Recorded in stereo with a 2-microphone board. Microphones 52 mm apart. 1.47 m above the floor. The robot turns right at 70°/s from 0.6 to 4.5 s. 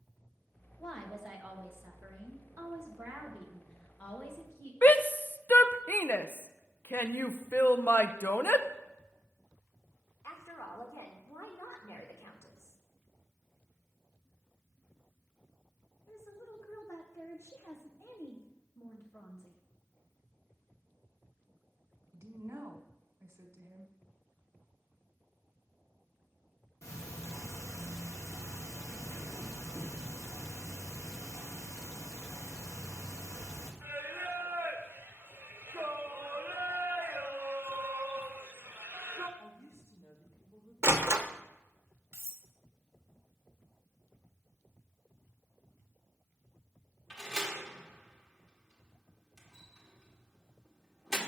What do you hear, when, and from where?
0.8 s a woman speaking: 160° left, 2 m; by 4.7 s 60° left, 2 m
4.8 s a shout: 35° left (ahead or behind), 0.6 m
10.2 s a woman speaking: 65° left (ahead or behind), 1.6 m
16.1 s a woman speaking: 55° left (ahead or behind), 1.0 m
22.1 s a woman speaking: 65° right (ahead or behind), 1.1 m
26.8 s ticking: 80° left, 1.4 m
33.8 s singing: 40° right (ahead or behind), 1.0 m
39.4 s a woman speaking: 70° left (ahead or behind), 2.5 m
40.8 s a door slam: 55° right (ahead or behind), 0.8 m
42.1 s cutlery clinking: 55° right (ahead or behind), 1.2 m
47.1 s a door slam: 5° left (ahead or behind), 1.8 m